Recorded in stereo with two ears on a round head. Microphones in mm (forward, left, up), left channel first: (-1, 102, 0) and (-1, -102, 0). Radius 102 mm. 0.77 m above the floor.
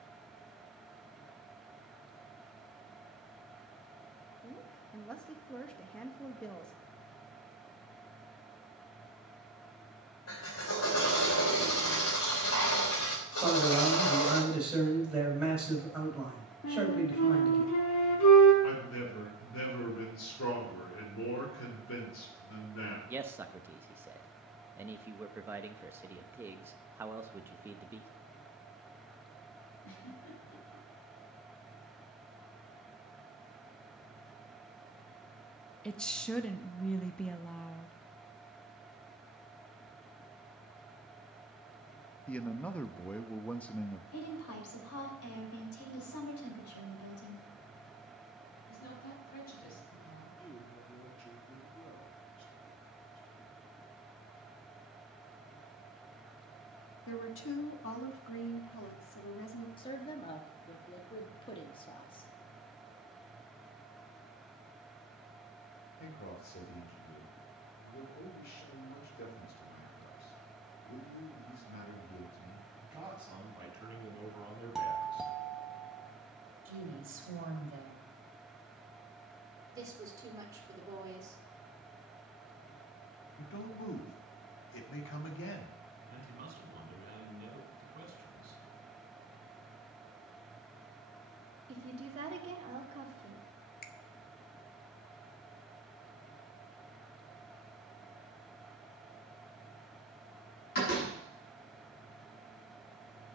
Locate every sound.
4.4 s a woman speaking: 5° left (ahead or behind), 0.8 m
10.3 s a drill: 75° left (ahead or behind), 3.5 m
13.4 s a man speaking: 5° right (ahead or behind), 4.5 m
16.6 s a flute: 65° left (ahead or behind), 1.8 m
18.6 s a man speaking: 60° left (ahead or behind), 3 m
23.1 s a man speaking: 10° right (ahead or behind), 0.7 m
29.8 s a giggle: 60° left (ahead or behind), 5 m
35.8 s a woman speaking: 5° left (ahead or behind), 0.6 m
42.3 s a man speaking: 5° left (ahead or behind), 0.5 m
44.1 s a woman speaking: 70° left (ahead or behind), 2.5 m
48.7 s a woman speaking: 40° left (ahead or behind), 4 m
50.4 s a man speaking: 5° left (ahead or behind), 1.7 m
57.1 s a woman speaking: 60° left (ahead or behind), 1.2 m
59.8 s a woman speaking: 20° left (ahead or behind), 1.1 m
66.0 s a man speaking: 45° left (ahead or behind), 2.5 m
72.8 s a man speaking: 5° right (ahead or behind), 5 m
74.8 s a doorbell: centre (ahead or behind), 1.1 m
76.7 s a woman speaking: 40° right (ahead or behind), 2.5 m
79.7 s a woman speaking: 15° right (ahead or behind), 3 m
83.4 s a man speaking: 55° left (ahead or behind), 1.7 m
86.1 s a man speaking: 40° right (ahead or behind), 2.5 m
91.7 s a woman speaking: 30° right (ahead or behind), 2 m
93.8 s a finger snap: 40° left (ahead or behind), 0.9 m
100.8 s a door slam: 45° left (ahead or behind), 5.5 m